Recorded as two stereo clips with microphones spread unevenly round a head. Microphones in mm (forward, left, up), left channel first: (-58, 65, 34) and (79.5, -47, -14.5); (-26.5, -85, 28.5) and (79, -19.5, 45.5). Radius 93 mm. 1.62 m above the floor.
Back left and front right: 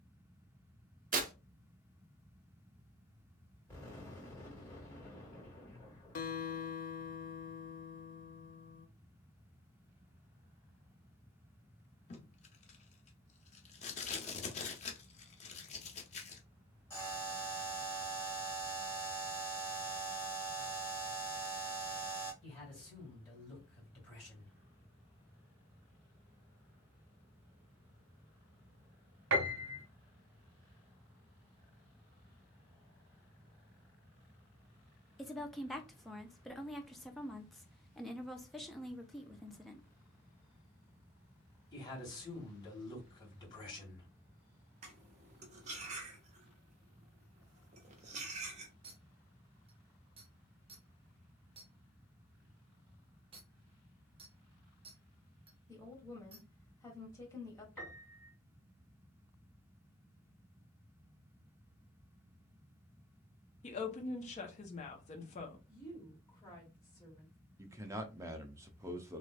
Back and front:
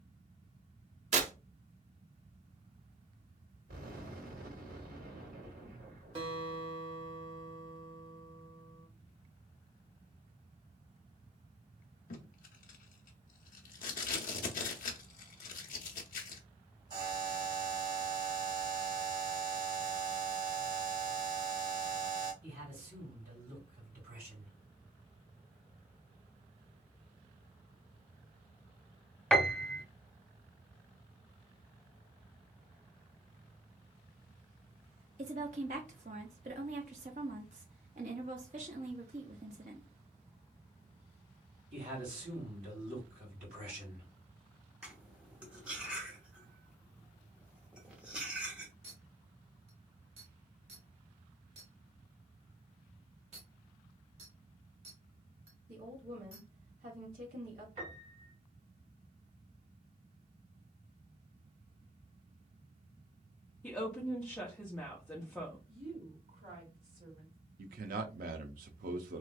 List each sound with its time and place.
1.1 s tearing paper: 10° left, 0.7 m
3.7 s an explosion: 70° left, 2.5 m
6.2 s a guitar: 95° left, 0.6 m
12.1 s tape being pulled: 160° right, 0.7 m
16.9 s a buzzer: 65° left, 2.0 m
22.4 s a man speaking: 65° left, 2.5 m
29.3 s a piano: 60° right, 0.6 m
35.2 s a woman speaking: 60° left, 0.6 m
41.7 s a man speaking: 70° left, 2 m
44.8 s cutlery clinking: 10° right, 0.8 m
48.8 s a clink: 30° left, 0.9 m
55.7 s a woman speaking: 65° left, 1.5 m
57.8 s a piano: 75° left, 2 m
63.6 s a woman speaking: 120° left, 0.8 m
65.7 s a woman speaking: 75° left, 2 m
67.6 s a man speaking: 40° left, 0.6 m